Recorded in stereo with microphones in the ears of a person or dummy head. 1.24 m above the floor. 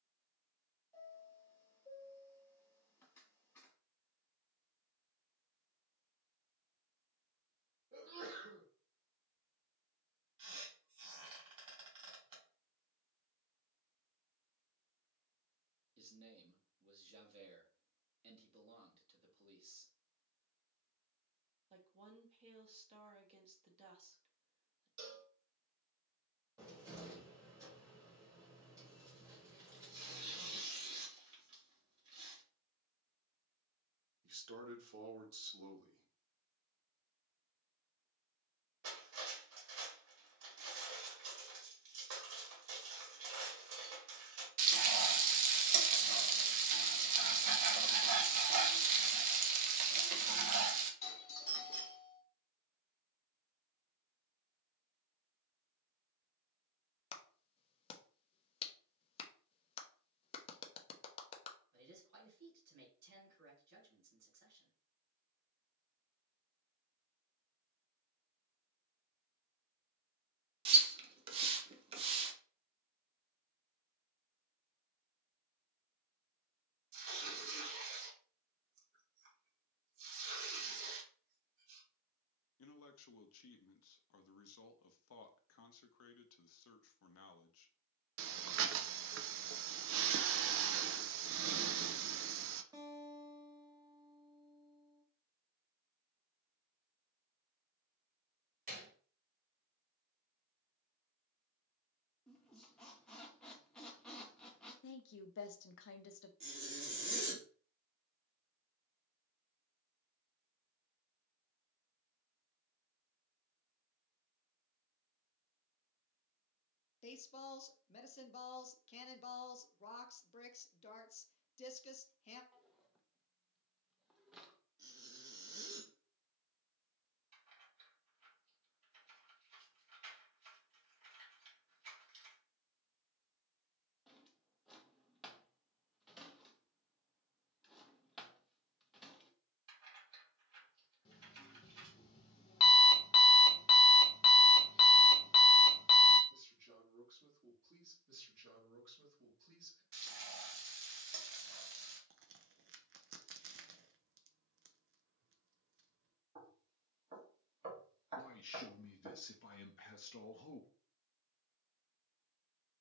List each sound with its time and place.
0.9 s a chime: 10° left (ahead or behind), 1.3 m
7.9 s a sneeze: 35° right (ahead or behind), 2 m
10.4 s a squeak: 30° right (ahead or behind), 3 m
16.0 s a man speaking: 35° right (ahead or behind), 1.5 m
21.7 s a woman speaking: 35° right (ahead or behind), 1.4 m
25.0 s a cowbell: 50° right (ahead or behind), 2.5 m
26.6 s a cupboard door: 20° right (ahead or behind), 1.8 m
29.6 s tearing paper: 25° right (ahead or behind), 2.5 m
34.2 s a man speaking: 80° right, 1.1 m
38.8 s cutlery clinking: 70° right (ahead or behind), 1.6 m
44.6 s frying: 50° right (ahead or behind), 0.9 m
51.0 s a doorbell: 30° left (ahead or behind), 1.2 m
57.1 s a clap: 30° left (ahead or behind), 0.5 m
61.7 s a man speaking: 65° right (ahead or behind), 3 m
70.7 s a splash: 30° right (ahead or behind), 0.8 m
76.9 s tearing paper: 60° right (ahead or behind), 2.5 m
82.6 s a man speaking: 80° left, 0.5 m
88.2 s breathing: 70° right (ahead or behind), 0.5 m
92.7 s a guitar: 20° right (ahead or behind), 0.9 m
98.7 s a gunshot: 40° right (ahead or behind), 1.1 m
102.3 s a squeak: 5° left (ahead or behind), 0.9 m
104.8 s a woman speaking: 65° left (ahead or behind), 0.6 m
106.4 s a zipper: 30° right (ahead or behind), 1.0 m
117.0 s a woman speaking: 30° left (ahead or behind), 0.6 m
122.5 s a drawer: 5° right (ahead or behind), 0.6 m
124.8 s a zipper: 20° right (ahead or behind), 0.8 m
127.3 s keys jangling: 35° right (ahead or behind), 1.9 m
134.1 s a drawer: centre (ahead or behind), 0.6 m
139.7 s keys jangling: 30° right (ahead or behind), 2.5 m
141.1 s an alarm clock: 25° left (ahead or behind), 0.9 m
146.3 s a man speaking: 45° right (ahead or behind), 2 m
148.1 s a man speaking: 65° right (ahead or behind), 3 m
149.9 s frying: 65° right (ahead or behind), 0.7 m
152.1 s a crack: 65° right (ahead or behind), 0.5 m
156.3 s knocking: 30° right (ahead or behind), 1.3 m
158.2 s a man speaking: 55° left (ahead or behind), 0.5 m